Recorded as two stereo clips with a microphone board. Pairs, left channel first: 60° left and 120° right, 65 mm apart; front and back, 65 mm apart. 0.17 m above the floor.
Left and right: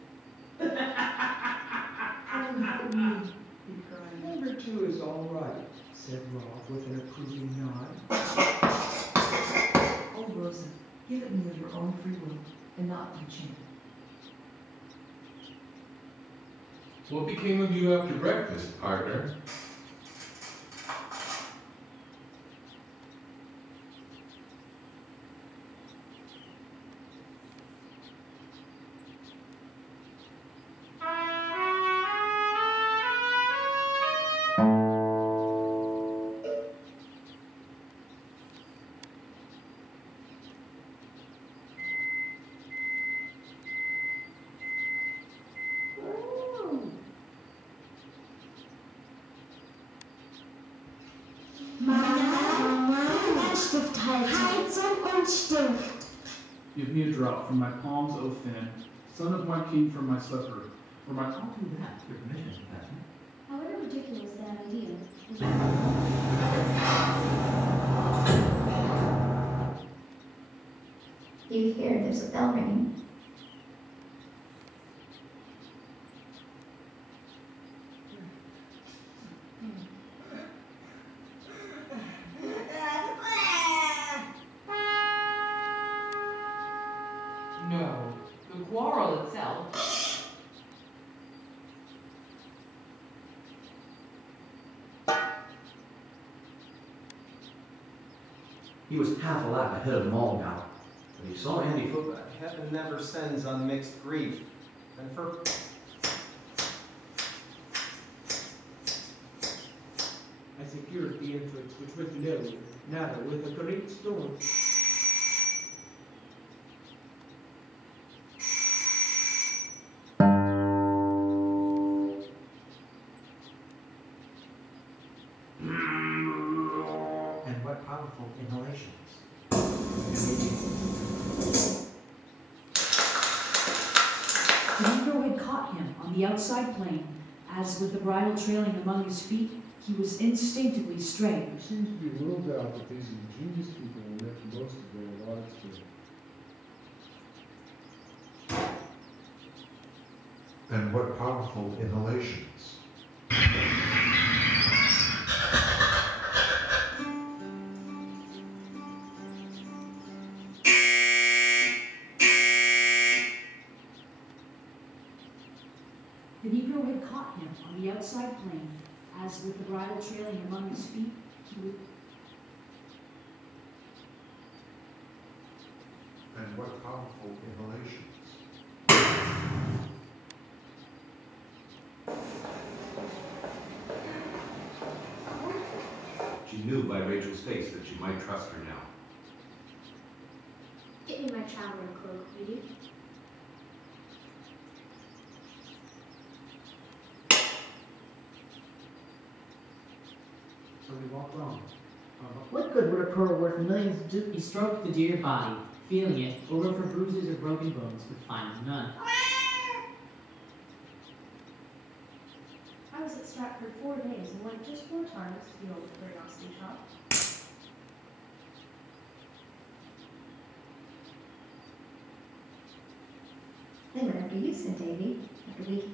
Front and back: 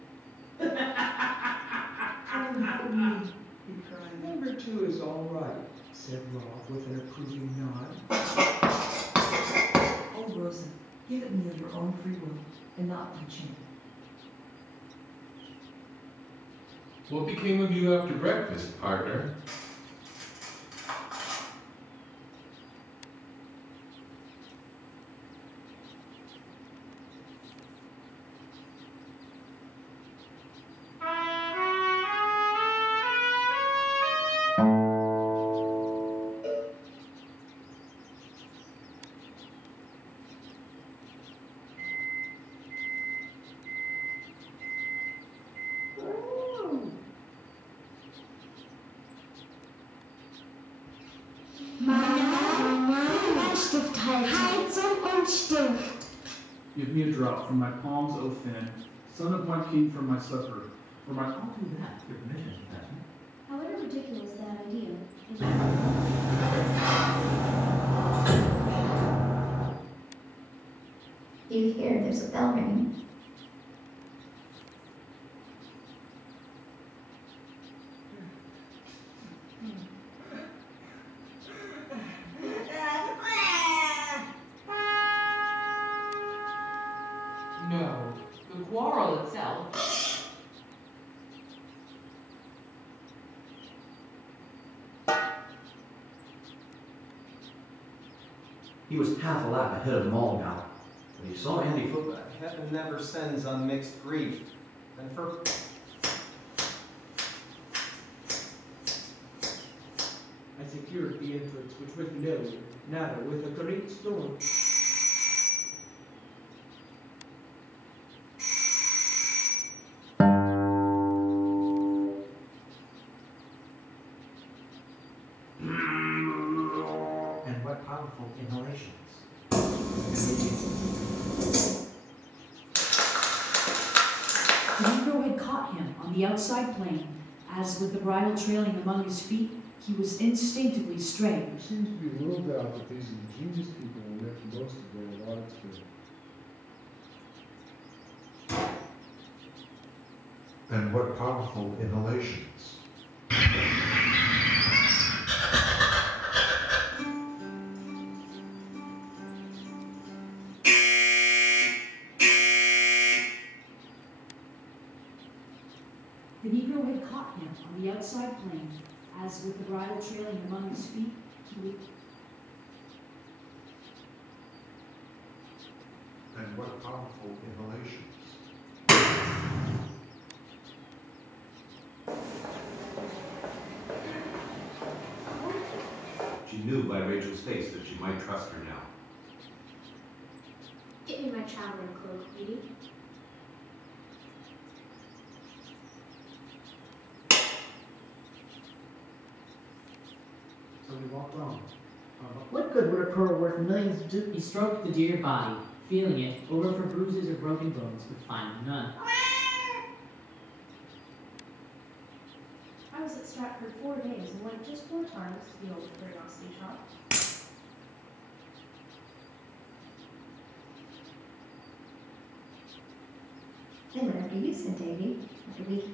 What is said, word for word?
Um, it means he cried. Number two is all right, said Rob with an approving nod. Oh, Rosa, give it me of your own free will and not through chain. What became of you after breakfast, partner? Heizung und Stift. Give me a drop from my palms, O Finn, son of my king from my supper, or my I'll do that, good man, Patton. However ridiculous that idea is. You hear there's a bell ringing. No, the quarrel itself. He was half a lap ahead of Maul now. When he saw Andy Footback. Heaven never sends unmixed grief. And for I secured the entrance which was low, narrow, with a great storm. And what powerful inhalations. The Negro had caught him on the outside plane, as with the bridle trailing among his feet, he was instinctively straying. There seems to be little doubt that these ingenious people will make the most of their allotted space. And what powerful inhalations. The Negro had caught him on the outside plane, as with the bridle trailing among his feet, he would... And what powerful inhalations. She knew by Rachel's face that she might trust her now. Get me my traveling cloak, Edie. So we walk wrong. Uh, what good would a pearl worth millions do? He stroked the dear body, feeling it, over for bruises or broken bones, but finding none. I was at Stratford four days and went just four times to the old curiosity shop. Then whatever you said, Davy, after we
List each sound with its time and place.
0.6 s laughter: 125° right, 1.3 m; by 3.2 s 145° left, 1.6 m
2.3 s a woman speaking: 115° right, 1.5 m
4.2 s a woman speaking: 70° left, 1.0 m
8.1 s writing: 115° right, 0.9 m
10.1 s a woman speaking: 135° right, 1.1 m
17.1 s a man speaking: 90° right, 1.8 m
19.5 s cutlery clinking: 105° right, 1.2 m
31.0 s a trumpet: 80° right, 1.4 m
34.6 s a guitar: 110° left, 0.8 m
36.4 s a cowbell: 120° right, 1.4 m
41.8 s a microwave: 110° right, 1.8 m
46.0 s a cat meowing: 120° right, 1.9 m
50.9 s a cupboard door: 115° right, 0.5 m
56.8 s a man speaking: 145° right, 1.5 m
61.4 s a man speaking: 165° left, 1.2 m
63.5 s a woman speaking: 170° left, 1.6 m
65.4 s a sliding door: 145° right, 2.0 m
71.5 s a woman speaking: 100° right, 2.0 m
78.1 s crying: 125° right, 0.9 m
84.7 s a trumpet: 135° right, 0.9 m
87.6 s a woman speaking: 75° left, 1.1 m
89.7 s cutlery clinking: 45° right, 0.6 m
95.1 s a snare drum: 45° left, 0.6 m
98.9 s a man speaking: 75° right, 2.0 m
102.1 s a man speaking: 65° right, 1.2 m
105.5 s scissors: 125° right, 2.0 m
110.6 s a woman speaking: 35° right, 1.6 m
114.4 s a doorbell: 115° right, 1.7 m
120.2 s a guitar: 115° right, 0.6 m
125.6 s singing: 70° right, 0.7 m
127.4 s a man speaking: 5° left, 1.2 m
129.5 s keys jangling: 60° left, 0.9 m
132.8 s frying: 50° right, 0.9 m
134.8 s a woman speaking: 90° right, 1.4 m
141.5 s a man speaking: 70° right, 2.0 m
148.5 s a gunshot: 10° left, 0.8 m
150.7 s a man speaking: 55° right, 1.2 m
153.3 s a bird: 50° left, 0.8 m
155.3 s breathing: 85° right, 1.5 m
156.9 s a guitar: 120° left, 0.9 m
160.6 s an alarm: 135° right, 1.8 m
166.4 s a woman speaking: 175° left, 1.2 m
170.7 s a whoosh: 60° right, 1.6 m
176.3 s a man speaking: 105° right, 1.8 m
178.9 s a clap: 75° left, 1.3 m
182.1 s footsteps: 165° right, 0.9 m; by 186.4 s 90° right, 2 m
186.5 s a man speaking: 160° right, 2.0 m
191.1 s a woman speaking: 105° left, 1.5 m
197.3 s a clap: straight behind, 1.0 m
200.8 s a man speaking: 130° right, 1.6 m
202.5 s a man speaking: 45° left, 1.5 m
204.3 s a man speaking: straight behind, 1.2 m
209.0 s a cat meowing: 150° left, 0.7 m
212.9 s a woman speaking: 155° right, 1.2 m
217.1 s a dropped coin: 110° left, 0.6 m
223.9 s a woman speaking: 150° right, 1.4 m